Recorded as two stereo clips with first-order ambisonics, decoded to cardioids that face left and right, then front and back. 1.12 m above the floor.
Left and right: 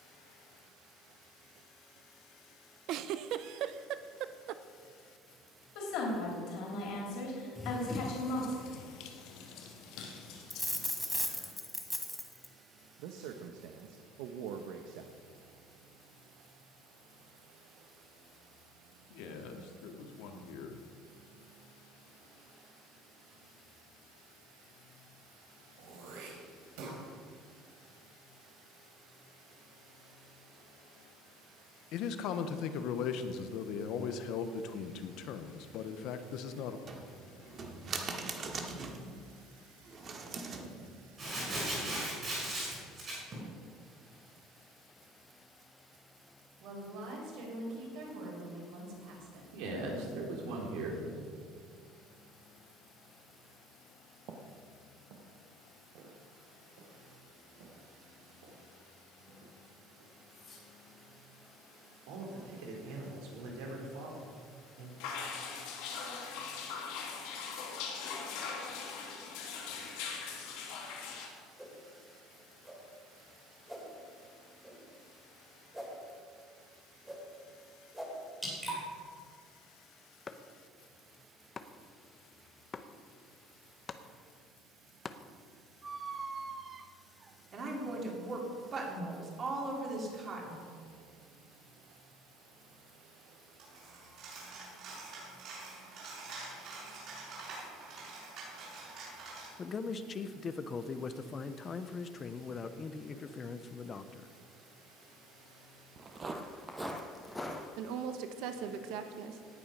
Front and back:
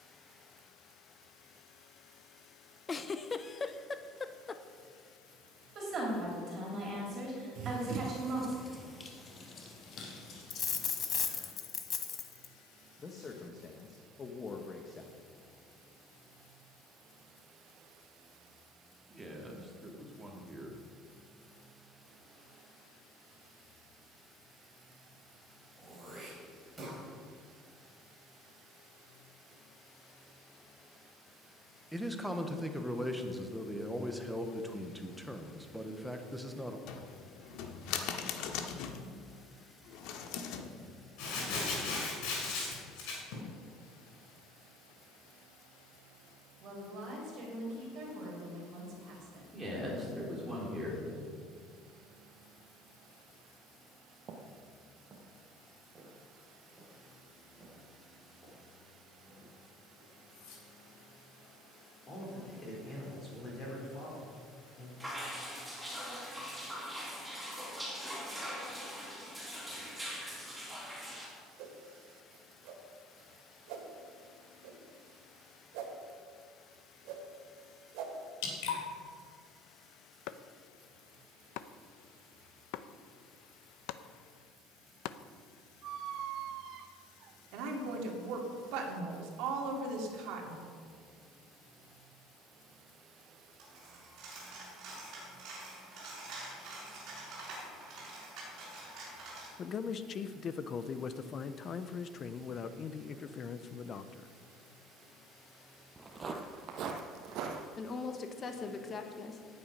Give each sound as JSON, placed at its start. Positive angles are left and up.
{"t": 2.9, "sound": "a giggle", "azimuth_deg": -70, "distance_m": 0.5}
{"t": 5.8, "sound": "a woman speaking", "azimuth_deg": 120, "distance_m": 3.0}
{"t": 7.5, "sound": "running footsteps", "azimuth_deg": 175, "distance_m": 1.7}
{"t": 10.5, "sound": "a dropped coin", "azimuth_deg": 0, "distance_m": 1.0}
{"t": 13.0, "sound": "a man speaking", "azimuth_deg": -70, "distance_m": 1.0}
{"t": 19.1, "sound": "a man speaking", "azimuth_deg": 100, "distance_m": 1.9}
{"t": 25.8, "sound": "throat clearing", "azimuth_deg": -100, "distance_m": 4.5}
{"t": 31.9, "sound": "a man speaking", "azimuth_deg": 95, "distance_m": 1.0}
{"t": 36.9, "sound": "a cupboard door", "azimuth_deg": -25, "distance_m": 1.3}
{"t": 41.2, "sound": "crumpling", "azimuth_deg": -25, "distance_m": 5.5}
{"t": 46.6, "sound": "a woman speaking", "azimuth_deg": -125, "distance_m": 5.0}
{"t": 49.5, "sound": "a man speaking", "azimuth_deg": -95, "distance_m": 4.0}
{"t": 54.3, "sound": "footsteps", "azimuth_deg": -125, "distance_m": 2.5}
{"t": 60.3, "sound": "keys jangling", "azimuth_deg": 15, "distance_m": 5.5}
{"t": 62.1, "sound": "a man speaking", "azimuth_deg": -75, "distance_m": 4.0}
{"t": 65.0, "sound": "dripping", "azimuth_deg": 95, "distance_m": 3.5}
{"t": 71.6, "sound": "a whoosh", "azimuth_deg": -175, "distance_m": 2.5}
{"t": 78.4, "sound": "dripping", "azimuth_deg": -5, "distance_m": 3.5}
{"t": 80.3, "sound": "chopping", "azimuth_deg": 20, "distance_m": 0.6}
{"t": 85.8, "sound": "a squeak", "azimuth_deg": -155, "distance_m": 0.7}
{"t": 87.5, "sound": "a woman speaking", "azimuth_deg": -155, "distance_m": 3.0}
{"t": 93.6, "sound": "a dropped coin", "azimuth_deg": -135, "distance_m": 7.0}
{"t": 99.6, "sound": "a man speaking", "azimuth_deg": 40, "distance_m": 0.6}
{"t": 106.0, "sound": "footsteps", "azimuth_deg": -110, "distance_m": 1.2}
{"t": 107.8, "sound": "a woman speaking", "azimuth_deg": -70, "distance_m": 1.2}